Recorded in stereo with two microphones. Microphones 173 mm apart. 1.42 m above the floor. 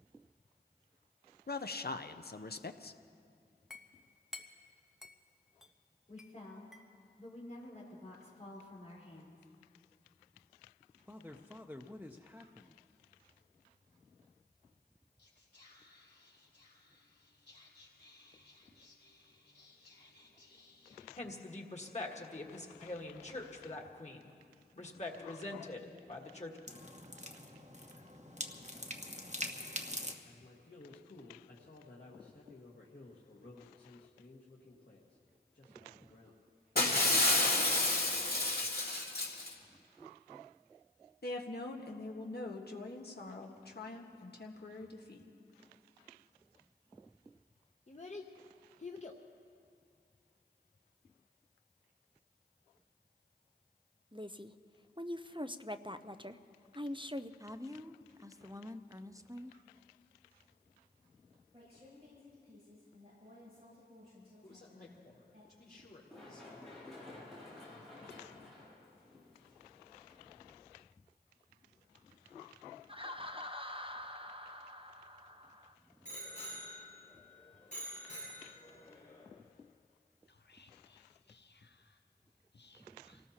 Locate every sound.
1.5 s a man speaking: 65° left (ahead or behind), 0.7 m
3.7 s a clink: centre (ahead or behind), 0.9 m
6.1 s a woman speaking: 45° left (ahead or behind), 4.5 m
11.1 s a man speaking: 10° right (ahead or behind), 0.6 m
15.2 s whispering: 80° left, 4 m
21.2 s a woman speaking: 40° left (ahead or behind), 1.5 m
26.7 s dripping: 40° right (ahead or behind), 1.0 m
30.2 s a man speaking: 65° left (ahead or behind), 1.6 m
36.8 s breaking glass: 60° left (ahead or behind), 2 m
41.2 s a woman speaking: 65° left (ahead or behind), 1.5 m
47.9 s a child speaking: 40° left (ahead or behind), 0.8 m
54.1 s a woman speaking: 30° right (ahead or behind), 0.5 m
57.4 s a woman speaking: 20° right (ahead or behind), 0.5 m
61.5 s a woman speaking: 35° right (ahead or behind), 7.5 m
64.4 s a man speaking: 65° left (ahead or behind), 4 m
66.1 s running footsteps: 5° left (ahead or behind), 6.5 m; by 70.3 s centre (ahead or behind), 9 m
72.9 s laughter: 30° right (ahead or behind), 0.8 m
76.0 s a bicycle bell: 45° left (ahead or behind), 7 m
80.3 s whispering: 75° left (ahead or behind), 0.8 m